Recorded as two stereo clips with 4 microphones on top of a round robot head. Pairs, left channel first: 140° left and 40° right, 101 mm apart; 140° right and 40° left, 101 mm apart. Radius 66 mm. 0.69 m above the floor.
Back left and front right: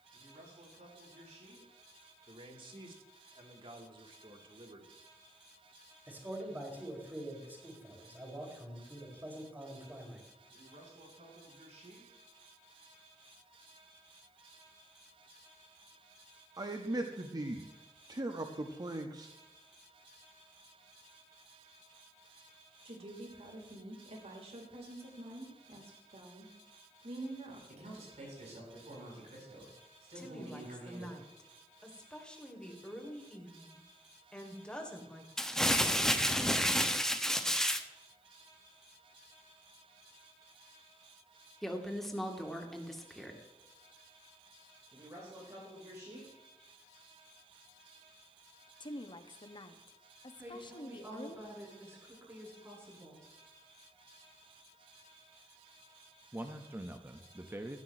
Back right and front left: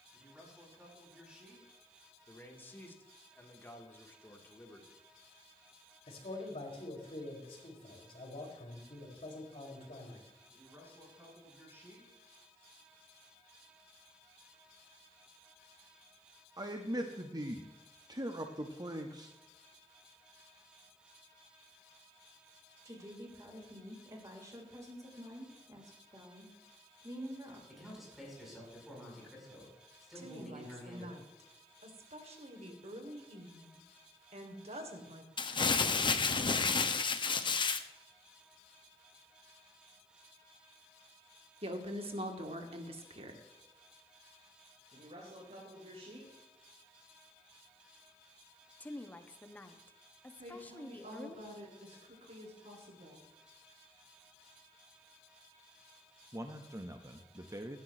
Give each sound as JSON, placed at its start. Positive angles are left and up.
{"t": 0.1, "sound": "a man speaking", "azimuth_deg": -40, "distance_m": 5.5}
{"t": 2.3, "sound": "a man speaking", "azimuth_deg": -70, "distance_m": 2.5}
{"t": 6.1, "sound": "a man speaking", "azimuth_deg": -110, "distance_m": 4.5}
{"t": 10.5, "sound": "a man speaking", "azimuth_deg": -30, "distance_m": 7.5}
{"t": 16.6, "sound": "a man speaking", "azimuth_deg": 0, "distance_m": 1.1}
{"t": 22.9, "sound": "a woman speaking", "azimuth_deg": -15, "distance_m": 3.0}
{"t": 27.7, "sound": "a man speaking", "azimuth_deg": -50, "distance_m": 8.0}
{"t": 30.1, "sound": "a woman speaking", "azimuth_deg": 60, "distance_m": 2.5}
{"t": 35.4, "sound": "crumpling", "azimuth_deg": -135, "distance_m": 1.3}
{"t": 41.6, "sound": "a woman speaking", "azimuth_deg": 55, "distance_m": 2.5}
{"t": 44.9, "sound": "a man speaking", "azimuth_deg": 20, "distance_m": 3.5}
{"t": 48.8, "sound": "a woman speaking", "azimuth_deg": 150, "distance_m": 1.4}
{"t": 50.4, "sound": "a woman speaking", "azimuth_deg": 25, "distance_m": 7.5}
{"t": 56.3, "sound": "a man speaking", "azimuth_deg": 15, "distance_m": 1.0}